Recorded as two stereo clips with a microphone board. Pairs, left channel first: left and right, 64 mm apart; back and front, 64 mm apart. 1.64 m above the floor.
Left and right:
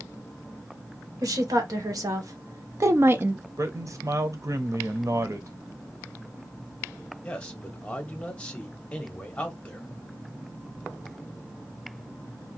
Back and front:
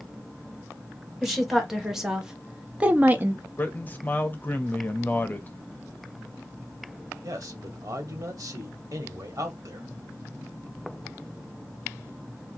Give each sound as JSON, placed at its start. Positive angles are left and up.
{"t": 1.2, "sound": "a woman speaking", "azimuth_deg": -90, "distance_m": 1.3}
{"t": 3.6, "sound": "a man speaking", "azimuth_deg": -120, "distance_m": 0.7}
{"t": 7.2, "sound": "a man speaking", "azimuth_deg": 20, "distance_m": 1.1}